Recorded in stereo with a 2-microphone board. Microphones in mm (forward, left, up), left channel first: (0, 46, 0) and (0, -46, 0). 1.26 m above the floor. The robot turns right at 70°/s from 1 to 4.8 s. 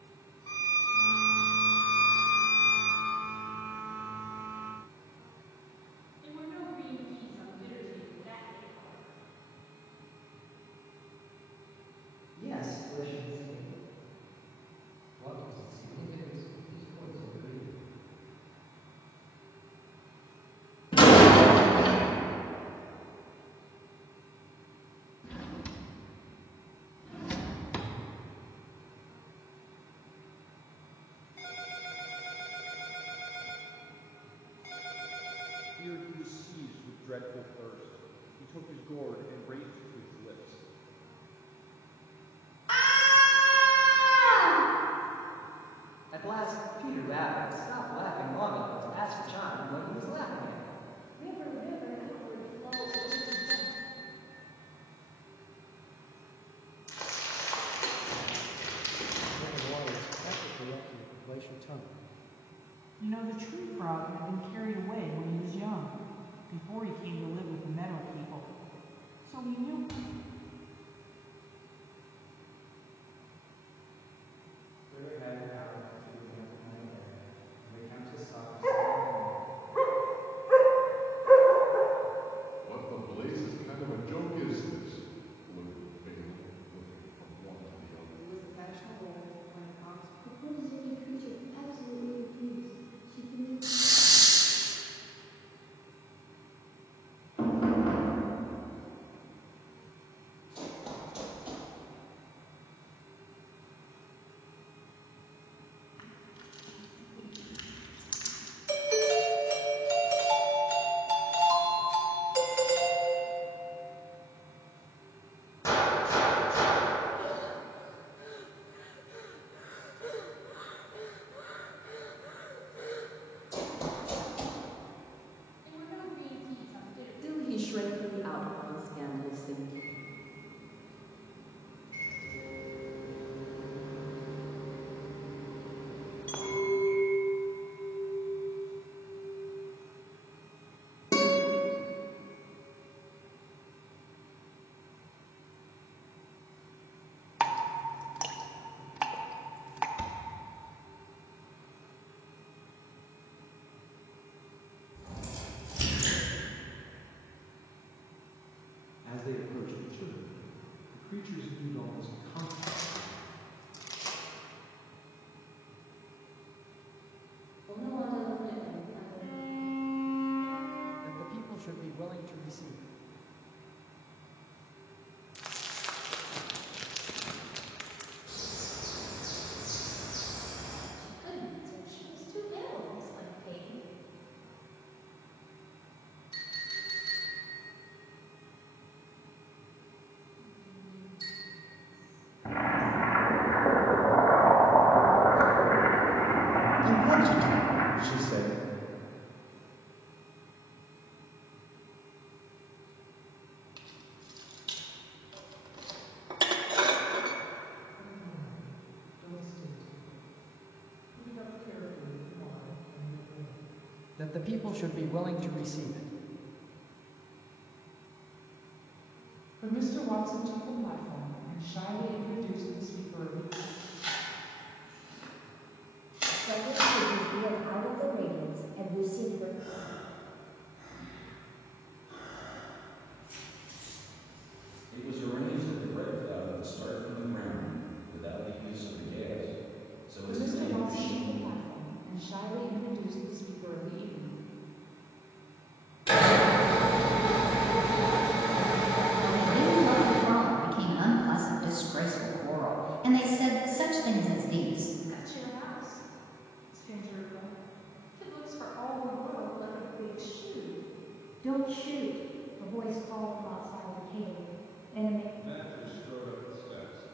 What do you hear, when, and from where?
0.5 s a violin: 40° left, 0.8 m; by 2.9 s 175° left, 0.8 m
6.2 s a woman speaking: 10° right (ahead or behind), 2.5 m
12.4 s a man speaking: 80° left, 3 m
15.2 s a man speaking: 55° right (ahead or behind), 2.0 m
20.9 s a door slam: 60° left (ahead or behind), 0.9 m
25.2 s a drawer: 15° left (ahead or behind), 0.7 m
31.4 s a ringtone: 25° left (ahead or behind), 1.0 m
35.8 s a man speaking: 20° left (ahead or behind), 0.5 m
42.7 s a scream: 85° left, 2.5 m
46.1 s a man speaking: 70° left (ahead or behind), 1.5 m
51.1 s a woman speaking: 10° left (ahead or behind), 3 m
52.7 s a clink: 25° right (ahead or behind), 0.8 m
56.9 s crumpling: 30° left (ahead or behind), 1.2 m
59.4 s a man speaking: 80° left, 0.6 m
63.0 s a woman speaking: 15° right (ahead or behind), 0.8 m
69.9 s a thud: 5° right (ahead or behind), 2 m
74.9 s a man speaking: 70° left (ahead or behind), 3 m
78.6 s a dog barking: 25° left (ahead or behind), 1.3 m
82.6 s a man speaking: 80° left, 1.9 m
88.2 s a woman speaking: 60° left (ahead or behind), 1.9 m
90.2 s a woman speaking: 85° left, 1.2 m
93.6 s a hiss: 45° right (ahead or behind), 0.7 m
97.4 s knocking: 80° left, 3 m
100.5 s running footsteps: 5° left (ahead or behind), 2.5 m; by 101.7 s 30° right (ahead or behind), 1.9 m
106.0 s crushing: 55° left (ahead or behind), 0.8 m
108.7 s a doorbell: 25° right (ahead or behind), 1.0 m
115.6 s a gunshot: 35° left (ahead or behind), 2 m
117.2 s breathing: 20° left (ahead or behind), 0.5 m
123.5 s running footsteps: 40° left (ahead or behind), 2.5 m; by 124.6 s centre (ahead or behind), 1.3 m
125.6 s a woman speaking: 35° left (ahead or behind), 1.7 m
127.2 s a woman speaking: 5° left (ahead or behind), 1.7 m
129.7 s a microwave: 60° left (ahead or behind), 3 m
136.3 s a clink: 20° left (ahead or behind), 1.0 m
141.1 s a guitar: 35° left (ahead or behind), 1.1 m
147.4 s dripping: 15° right (ahead or behind), 0.5 m
150.0 s a thud: 20° right (ahead or behind), 0.7 m
154.9 s a crack: 40° right (ahead or behind), 2 m
159.0 s a man speaking: 70° left (ahead or behind), 1.1 m
162.4 s crushing: 40° left (ahead or behind), 0.9 m
167.7 s a woman speaking: 60° left (ahead or behind), 3 m
169.2 s a violin: 60° left (ahead or behind), 1.6 m
171.0 s a man speaking: centre (ahead or behind), 0.9 m
175.3 s crumpling: 5° left (ahead or behind), 0.6 m
178.3 s a bird: 55° left (ahead or behind), 3 m
181.0 s a woman speaking: 40° left (ahead or behind), 2.5 m
186.3 s a clink: 65° left (ahead or behind), 3 m
190.4 s whispering: 40° left (ahead or behind), 2.5 m
192.4 s boiling: 35° left (ahead or behind), 1.2 m
196.8 s a man speaking: 65° right (ahead or behind), 1.2 m
203.8 s keys jangling: 55° right (ahead or behind), 0.8 m
206.3 s dishes clattering: 55° right (ahead or behind), 0.6 m
208.0 s a woman speaking: 75° left (ahead or behind), 3 m
214.2 s a man speaking: 5° left (ahead or behind), 0.9 m
219.6 s a woman speaking: 40° left (ahead or behind), 2 m
223.5 s chewing: 15° right (ahead or behind), 2 m
226.3 s a woman speaking: 75° right (ahead or behind), 0.9 m
229.6 s a gasp: 60° left (ahead or behind), 2.5 m
232.9 s keys jangling: 20° right (ahead or behind), 2 m
234.9 s a man speaking: 45° right (ahead or behind), 2.5 m
240.3 s a woman speaking: 55° right (ahead or behind), 1.4 m
246.1 s a drill: 80° left, 3 m
249.2 s a woman speaking: 70° right (ahead or behind), 1.2 m
255.1 s a woman speaking: 40° left (ahead or behind), 1.6 m
261.4 s a woman speaking: 20° left (ahead or behind), 1.3 m
265.3 s a man speaking: 60° right (ahead or behind), 2.5 m